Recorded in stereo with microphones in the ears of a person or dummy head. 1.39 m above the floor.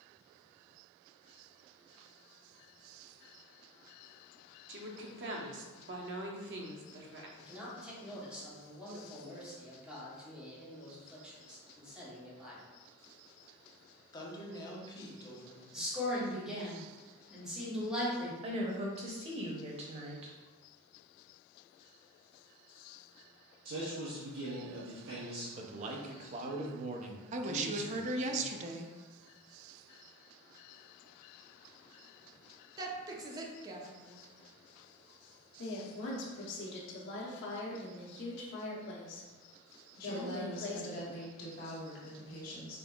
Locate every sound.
4.7 s a woman speaking: 60° right (ahead or behind), 0.7 m
7.4 s a man speaking: 5° right (ahead or behind), 1.1 m
14.1 s a woman speaking: 20° left (ahead or behind), 0.9 m
15.7 s a woman speaking: 5° right (ahead or behind), 1.7 m
18.4 s a woman speaking: 30° right (ahead or behind), 0.7 m
23.6 s a man speaking: 70° right (ahead or behind), 1.3 m
25.6 s a man speaking: 40° right (ahead or behind), 0.6 m
27.3 s a woman speaking: 40° right (ahead or behind), 0.5 m
32.8 s a woman speaking: 20° right (ahead or behind), 0.6 m
35.6 s a woman speaking: 60° left (ahead or behind), 0.8 m
40.0 s a woman speaking: 55° left (ahead or behind), 1.4 m